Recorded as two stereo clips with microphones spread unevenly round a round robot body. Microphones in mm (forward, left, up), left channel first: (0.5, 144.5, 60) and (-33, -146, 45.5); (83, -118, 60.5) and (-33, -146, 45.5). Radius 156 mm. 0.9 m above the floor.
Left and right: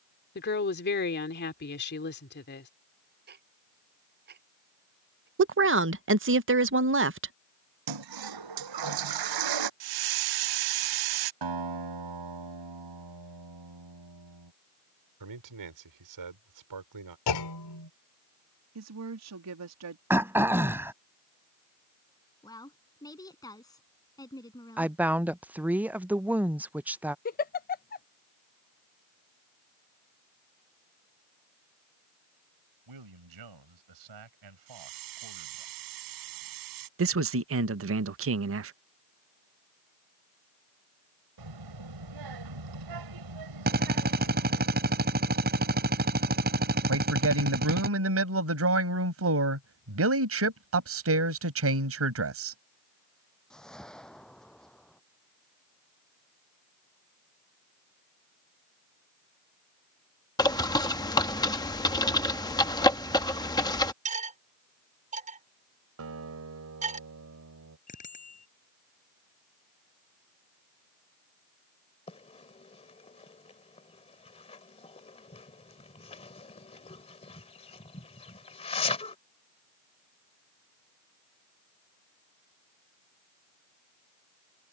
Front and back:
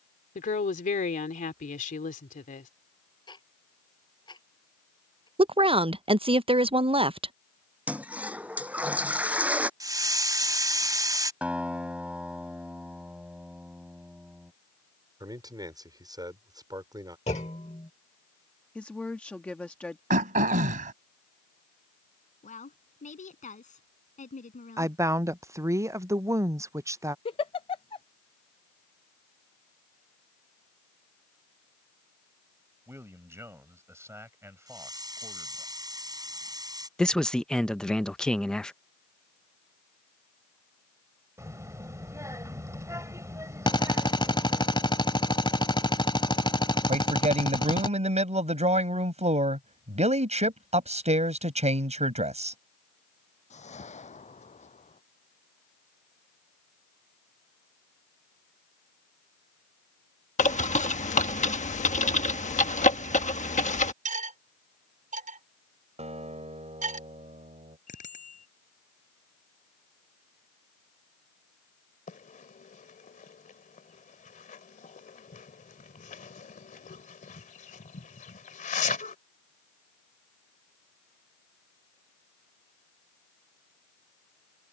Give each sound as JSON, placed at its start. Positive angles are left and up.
{"t": 0.3, "sound": "a woman speaking", "azimuth_deg": 25}
{"t": 3.3, "sound": "ticking", "azimuth_deg": -35}
{"t": 5.4, "sound": "a woman speaking", "azimuth_deg": -135}
{"t": 7.9, "sound": "a toilet flushing", "azimuth_deg": -90}
{"t": 9.8, "sound": "a hiss", "azimuth_deg": -100}
{"t": 11.4, "sound": "a guitar", "azimuth_deg": -85}
{"t": 15.2, "sound": "a man speaking", "azimuth_deg": -110}
{"t": 17.3, "sound": "a clunk", "azimuth_deg": 75}
{"t": 18.8, "sound": "a woman speaking", "azimuth_deg": -70}
{"t": 20.1, "sound": "throat clearing", "azimuth_deg": 180}
{"t": 22.4, "sound": "a woman speaking", "azimuth_deg": 5}
{"t": 24.8, "sound": "a woman speaking", "azimuth_deg": -170}
{"t": 27.2, "sound": "a giggle", "azimuth_deg": 35}
{"t": 32.9, "sound": "a man speaking", "azimuth_deg": -95}
{"t": 34.7, "sound": "a hiss", "azimuth_deg": -110}
{"t": 37.0, "sound": "a man speaking", "azimuth_deg": -75}
{"t": 41.4, "sound": "a child speaking", "azimuth_deg": -100}
{"t": 43.7, "sound": "a drill", "azimuth_deg": -35}
{"t": 46.9, "sound": "a man speaking", "azimuth_deg": -140}
{"t": 53.5, "sound": "a whoosh", "azimuth_deg": -5}
{"t": 60.4, "sound": "a bird", "azimuth_deg": 5}
{"t": 64.0, "sound": "cutlery clinking", "azimuth_deg": -165}
{"t": 66.0, "sound": "a guitar", "azimuth_deg": -140}
{"t": 67.9, "sound": "a bicycle bell", "azimuth_deg": 20}
{"t": 72.1, "sound": "a bird", "azimuth_deg": 10}